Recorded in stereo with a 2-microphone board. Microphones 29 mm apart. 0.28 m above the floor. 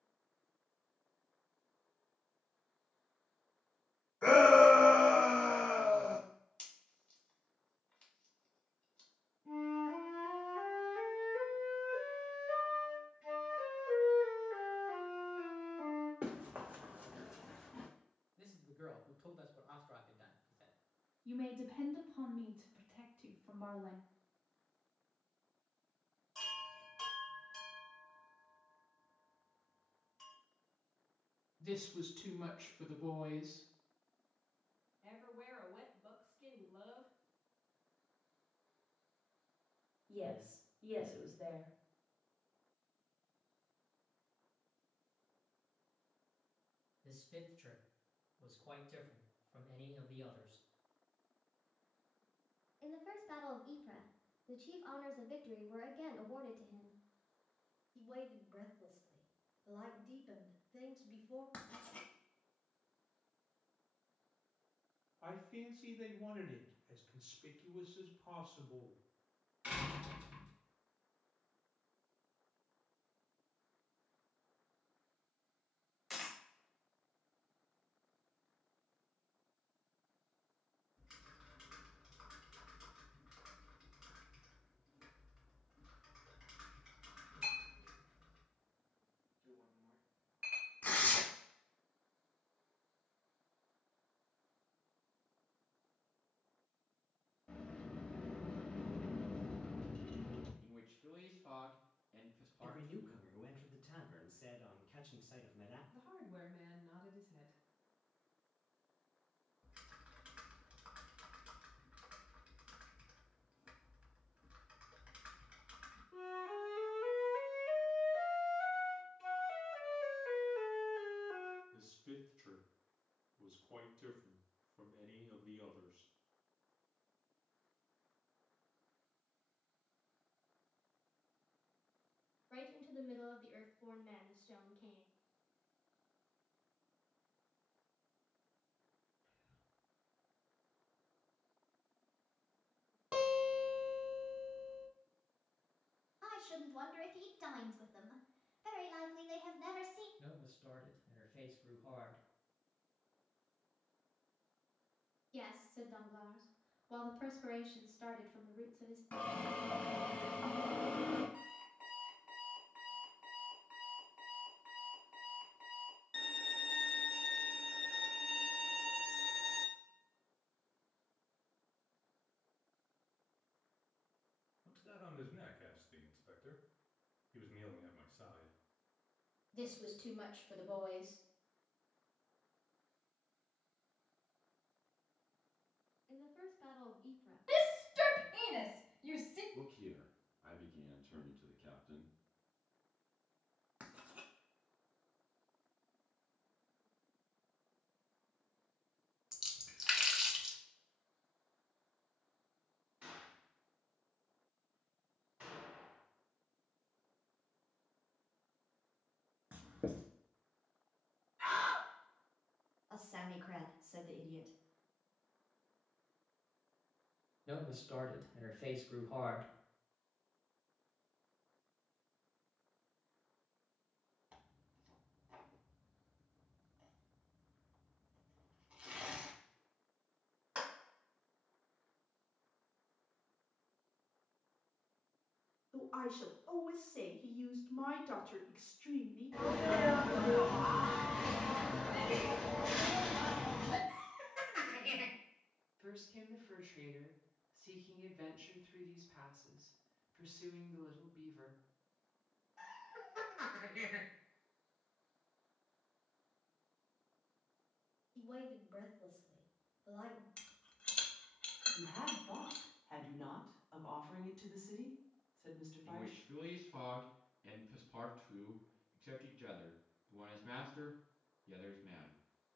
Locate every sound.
4.2 s a shout: 50° left (ahead or behind), 1.3 m
6.6 s a pop: 35° left (ahead or behind), 1.2 m
9.4 s a flute: 35° right (ahead or behind), 1.8 m
16.2 s running footsteps: 70° right (ahead or behind), 1.4 m; by 17.9 s 15° left (ahead or behind), 1.3 m
18.4 s a man speaking: 30° right (ahead or behind), 1.0 m
21.2 s a woman speaking: 55° right (ahead or behind), 2.0 m
26.4 s a chime: 5° left (ahead or behind), 1.9 m
31.6 s a woman speaking: 10° left (ahead or behind), 1.3 m
35.0 s a woman speaking: 35° right (ahead or behind), 1.1 m
40.1 s a woman speaking: 40° right (ahead or behind), 1.9 m
47.0 s a man speaking: centre (ahead or behind), 1.5 m
52.8 s a woman speaking: 20° left (ahead or behind), 1.0 m
58.0 s a woman speaking: 10° right (ahead or behind), 1.4 m
61.5 s writing: 55° left (ahead or behind), 0.6 m
65.2 s a man speaking: 20° right (ahead or behind), 1.2 m
69.6 s a door slam: 60° right (ahead or behind), 1.9 m
76.1 s a dropped coin: 5° right (ahead or behind), 0.5 m
81.0 s typing on a keyboard: 20° right (ahead or behind), 1.3 m
87.4 s a clink: 75° right (ahead or behind), 1.6 m
90.8 s tearing paper: 75° left (ahead or behind), 0.6 m
97.5 s a sliding door: 30° left (ahead or behind), 0.5 m
100.6 s a man speaking: 10° right (ahead or behind), 1.3 m
102.6 s a man speaking: 25° left (ahead or behind), 0.9 m
105.9 s a woman speaking: 35° right (ahead or behind), 2.0 m
109.6 s typing on a keyboard: 45° right (ahead or behind), 0.6 m
116.1 s a flute: 5° left (ahead or behind), 0.5 m
121.7 s a man speaking: 30° right (ahead or behind), 1.1 m
132.5 s a woman speaking: 40° left (ahead or behind), 1.1 m
139.2 s whispering: 20° right (ahead or behind), 1.6 m
143.1 s a guitar: 35° right (ahead or behind), 0.6 m
146.2 s a woman speaking: 20° right (ahead or behind), 1.3 m
150.2 s a man speaking: 40° left (ahead or behind), 1.8 m
155.3 s a woman speaking: 10° left (ahead or behind), 1.5 m
159.1 s a drill: 60° left (ahead or behind), 1.1 m
161.3 s an alarm clock: 40° right (ahead or behind), 1.1 m
166.1 s a violin: 20° left (ahead or behind), 0.9 m
174.7 s a man speaking: 30° left (ahead or behind), 1.5 m
179.5 s a woman speaking: 25° left (ahead or behind), 1.5 m
186.1 s a woman speaking: 30° left (ahead or behind), 1.1 m
187.5 s a shout: 10° right (ahead or behind), 1.0 m
189.5 s a man speaking: 50° right (ahead or behind), 1.5 m
193.8 s writing: 60° right (ahead or behind), 0.6 m
199.3 s a splash: 15° right (ahead or behind), 0.6 m
203.0 s a gunshot: 55° right (ahead or behind), 1.7 m
209.5 s writing: 85° right, 0.7 m
211.4 s a scream: 50° right (ahead or behind), 1.6 m
212.9 s a woman speaking: 20° right (ahead or behind), 1.1 m
217.5 s a man speaking: 5° right (ahead or behind), 1.2 m
224.3 s tearing paper: 45° right (ahead or behind), 0.7 m
230.6 s a clap: 50° right (ahead or behind), 1.8 m
235.7 s a woman speaking: 25° left (ahead or behind), 1.0 m
239.3 s a sneeze: 5° left (ahead or behind), 1.8 m
243.9 s laughter: 30° right (ahead or behind), 1.1 m
245.8 s a woman speaking: 40° right (ahead or behind), 1.8 m
252.6 s laughter: 25° right (ahead or behind), 1.4 m
258.1 s a woman speaking: 25° left (ahead or behind), 1.4 m
260.4 s a rattle: 40° left (ahead or behind), 0.5 m
261.7 s a woman speaking: 15° left (ahead or behind), 1.7 m
265.9 s a man speaking: 55° right (ahead or behind), 2.0 m